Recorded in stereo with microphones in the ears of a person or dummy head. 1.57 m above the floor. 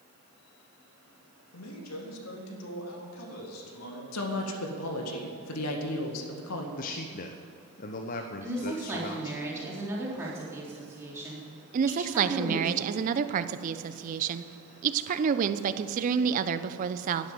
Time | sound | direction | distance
1.5 | a man speaking | 80° left | 3 m
4.1 | a woman speaking | 80° left | 1.8 m
6.8 | a man speaking | 50° left (ahead or behind) | 0.9 m
8.4 | a woman speaking | 10° right (ahead or behind) | 4 m
11.7 | a woman speaking | 40° right (ahead or behind) | 0.8 m